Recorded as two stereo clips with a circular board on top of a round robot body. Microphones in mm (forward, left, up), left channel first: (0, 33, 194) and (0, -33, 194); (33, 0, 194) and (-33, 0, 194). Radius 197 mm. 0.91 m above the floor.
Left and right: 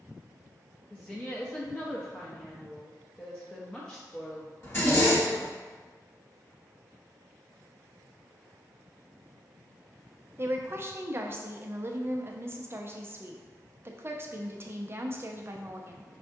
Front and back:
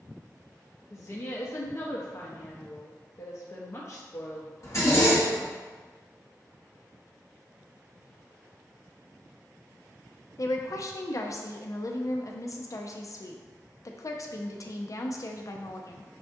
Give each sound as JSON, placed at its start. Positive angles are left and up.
{"t": 0.9, "sound": "a woman speaking", "azimuth_deg": 15, "distance_m": 0.8}
{"t": 4.6, "sound": "a zipper", "azimuth_deg": 40, "distance_m": 1.6}
{"t": 10.4, "sound": "a woman speaking", "azimuth_deg": -35, "distance_m": 0.5}